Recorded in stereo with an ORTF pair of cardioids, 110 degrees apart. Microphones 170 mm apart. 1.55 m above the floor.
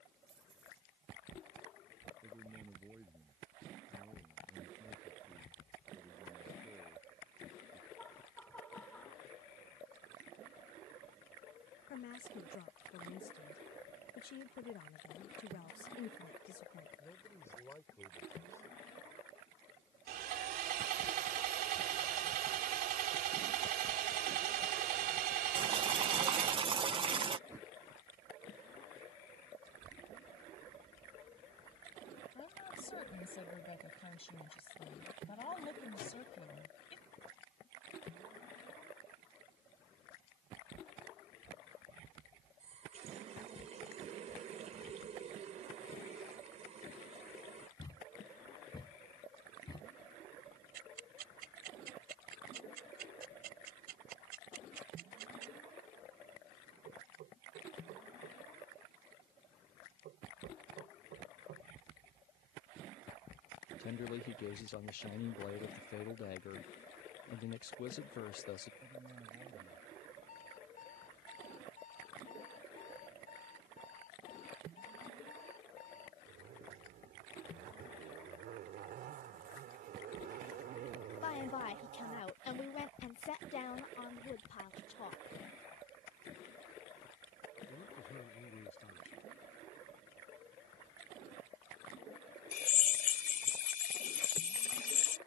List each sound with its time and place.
0.3 s keys jangling: 35° right
2.2 s a man speaking: 10° right
8.0 s laughter: 10° left
11.9 s a woman speaking: 65° left
17.0 s a man speaking: 15° left
20.1 s sawing: 65° right
25.6 s boiling: 30° right
27.5 s a whoosh: 15° right
29.6 s a child speaking: 20° right
32.4 s a woman speaking: 35° left
36.0 s a microwave: 70° left
42.6 s a running tap: 40° right
47.8 s a thud: 25° left
50.8 s ticking: 60° right
56.9 s knocking: 70° right
63.8 s a man speaking: 65° left
68.8 s a man speaking: 30° right
70.3 s an alarm clock: 50° left
76.2 s a zipper: 65° right
81.2 s a woman speaking: 45° left
87.7 s a man speaking: 45° left
92.5 s a drill: 55° left